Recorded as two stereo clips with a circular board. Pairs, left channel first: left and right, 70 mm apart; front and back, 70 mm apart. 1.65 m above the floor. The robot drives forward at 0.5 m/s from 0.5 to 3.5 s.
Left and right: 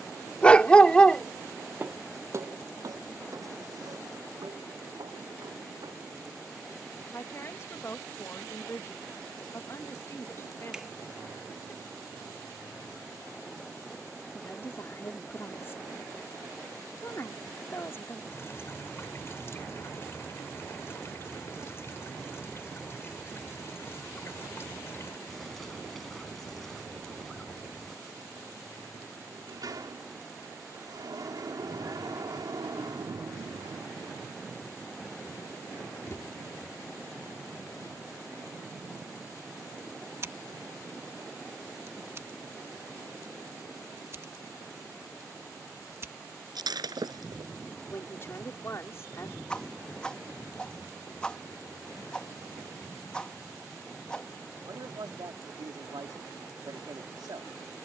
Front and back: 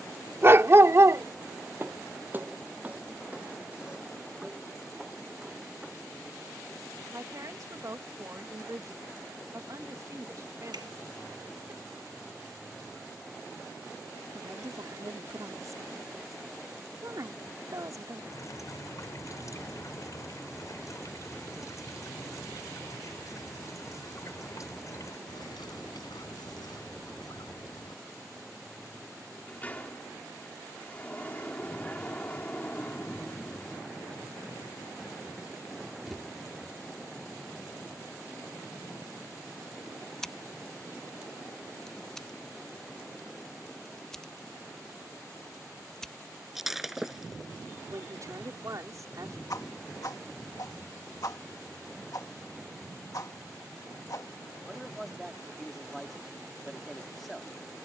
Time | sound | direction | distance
0.4 | a dog barking | 155° left | ?
1.8 | footsteps | 140° right | ?
7.1 | a woman speaking | 140° left | ?
10.7 | a finger snap | 170° right | ?
14.3 | a woman speaking | 145° left | ?
18.3 | dripping | 35° left | ?
25.3 | a bird | 5° left | ?
29.1 | a sliding door | 70° right | ?
36.1 | a thud | 90° left | ?
40.2 | scissors | 75° right | ?
46.5 | breaking glass | 95° right | ?
47.9 | a woman speaking | 140° left | ?
49.5 | a whoosh | 15° left | ?
54.6 | a man speaking | 90° right | ?